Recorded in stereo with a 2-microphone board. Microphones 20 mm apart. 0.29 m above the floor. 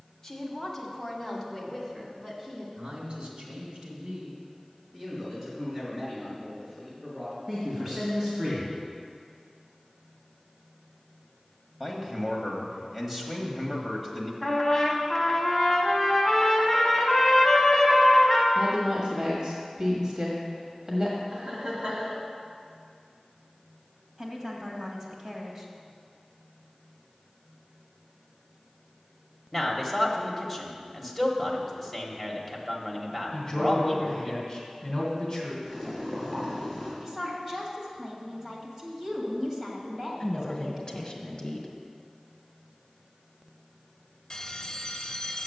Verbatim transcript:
She had wanted Coronel to wait with her, but he had... Times has changed indeed. The invalids, of whom there were many on board the fleet, were brought... Thank you for setting us free. Find him or her, and swing him or her to the... Let the knight's legs beat stiff, and let... Henry Dunbar got into the carriage. Now, they saw it from the kitchen, and still thought it was the same hare that kept on running about. He drove her over the edge, and over the tree. I saw her just as plainly as I could see you when you sat up in bed. A note of invitation, indeed.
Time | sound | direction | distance
0.2 | a woman speaking | 20° left (ahead or behind) | 1.3 m
2.8 | a man speaking | 50° right (ahead or behind) | 2.5 m
4.9 | a man speaking | 10° right (ahead or behind) | 4 m
7.5 | a man speaking | 25° right (ahead or behind) | 2.5 m
11.8 | a man speaking | 15° right (ahead or behind) | 1.4 m
14.4 | a trumpet | 10° left (ahead or behind) | 1.2 m
18.5 | a woman speaking | 35° right (ahead or behind) | 1.4 m
21.3 | laughter | 40° right (ahead or behind) | 2 m
24.2 | a woman speaking | 20° right (ahead or behind) | 1.7 m
29.5 | a man speaking | centre (ahead or behind) | 1.3 m
33.3 | a man speaking | 30° left (ahead or behind) | 3 m
35.6 | boiling | 5° right (ahead or behind) | 3.5 m
37.0 | a woman speaking | 20° right (ahead or behind) | 1.9 m
40.2 | a woman speaking | 40° left (ahead or behind) | 1.7 m
44.3 | a bell | 35° left (ahead or behind) | 0.7 m